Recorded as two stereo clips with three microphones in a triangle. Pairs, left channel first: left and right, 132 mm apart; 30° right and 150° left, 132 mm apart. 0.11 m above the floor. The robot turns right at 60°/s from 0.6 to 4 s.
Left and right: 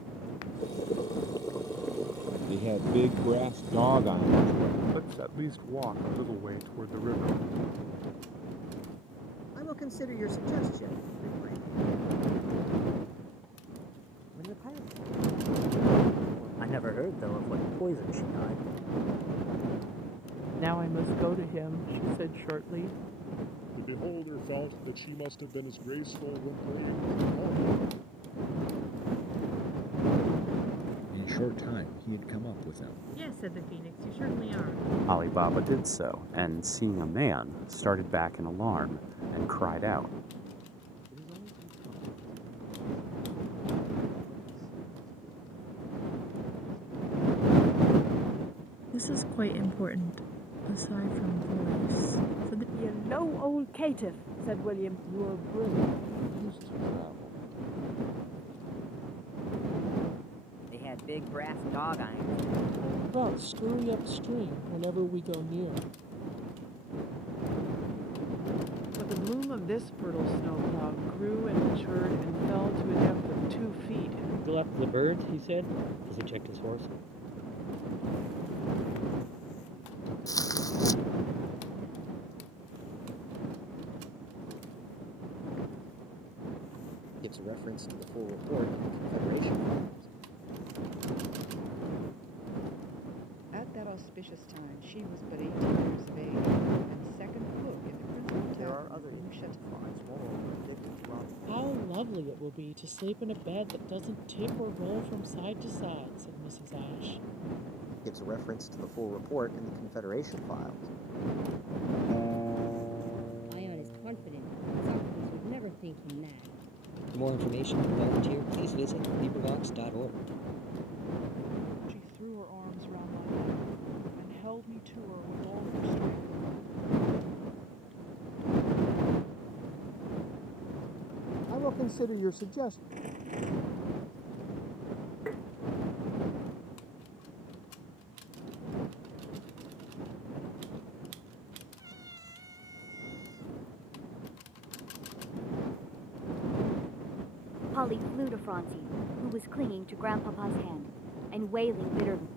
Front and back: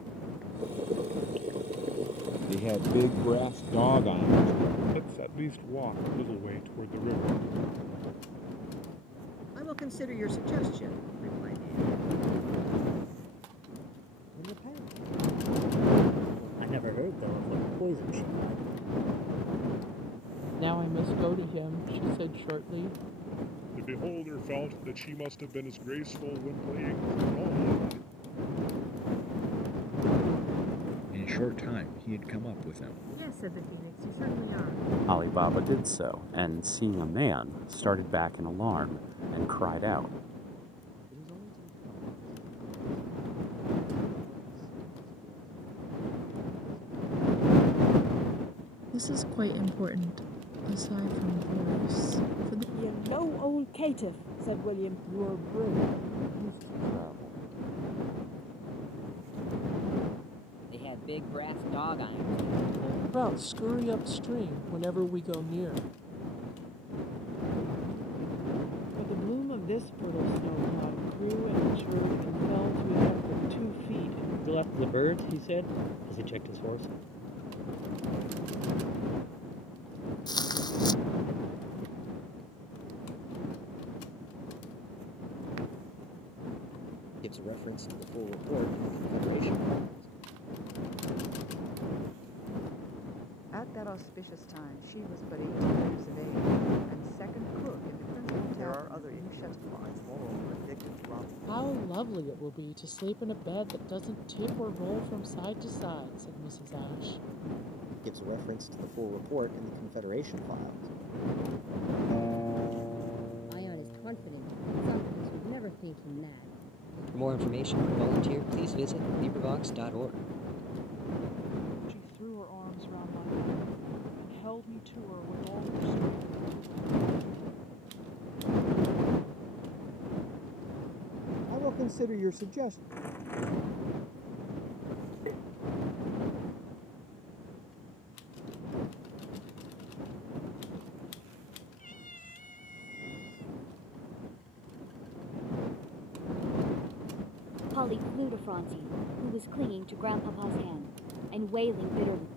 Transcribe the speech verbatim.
He had big brass dog on him. Let's at least walk a little way toward the river. I will consider your suggestion, replied Anne. In the past. I never heard, though, of what poison she had. Now I must go to him, she said shortly. The beholder felt that she must have been as graceful when playing with her own. In a short time, he had come up with him. Yes, said the Phoenix, you certainly are. Ali Baba did so, and seeing a man, started back in alarm and cried out. This is quite important, aside from voice. For the you know, old caitiff, said William. You're brilliant. Used to travel. They had big brass dog irons. Well, scurry upstream whenever we go near. But the bloom of this fertile snowcloud grew and matured and fell to a depth of two feet. He left the birds, he said, as he checked his horse. Gives a reference to the full report of the Confederation. At that auspicious time, she was but eighteen years of age, and second cook in the Crimson There are other ancient lines, moreover, addicted to robbing. How lovely it will be to sleep in a bed that doesn't tip or roll from side to side, said Missus Ash. Gives a reference to the full report in the Confederation files. Ion is confident. Some of us would never think him mad. For more information or volunteer, please visit LibriVox dot org. She threw her arms around my neck and held me to her with all her strength. I will consider your suggestion. Polly flew to Phronsie, who was clinging to Grandpapa's hand and wailing bitterly.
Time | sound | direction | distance
0.6 | boiling | 100° left | ?
2.5 | a man speaking | 125° right | ?
4.9 | a man speaking | 30° right | ?
9.6 | a man speaking | 55° left | ?
14.4 | a man speaking | 15° right | ?
16.6 | a man speaking | 160° left | ?
20.6 | a woman speaking | 160° right | ?
23.8 | a man speaking | 50° left | ?
31.1 | a man speaking | 50° left | ?
33.2 | a woman speaking | 165° left | ?
35.1 | a man speaking | 155° right | ?
41.1 | a man speaking | 150° right | ?
48.9 | a woman speaking | 145° left | ?
52.7 | a woman speaking | 10° left | ?
55.1 | a man speaking | 140° right | ?
60.7 | a man speaking | 15° left | ?
63.1 | a woman speaking | 120° right | ?
69.0 | a woman speaking | straight ahead | ?
74.5 | a man speaking | 55° right | ?
80.3 | tearing paper | 25° left | ?
87.2 | a man speaking | 55° right | ?
93.5 | a woman speaking | 100° right | ?
98.6 | a man speaking | 140° right | ?
101.5 | a woman speaking | 85° right | ?
108.0 | a man speaking | 155° left | ?
112.1 | a guitar | 30° left | ?
113.5 | a man speaking | 75° right | ?
117.1 | a man speaking | 65° left | ?
121.9 | a woman speaking | 70° right | ?
131.5 | a man speaking | 140° left | ?
132.9 | a rattle | 100° right | ?
135.3 | tapping | straight behind | ?
141.8 | a cat meowing | 25° right | ?
147.7 | a woman speaking | 165° right | ?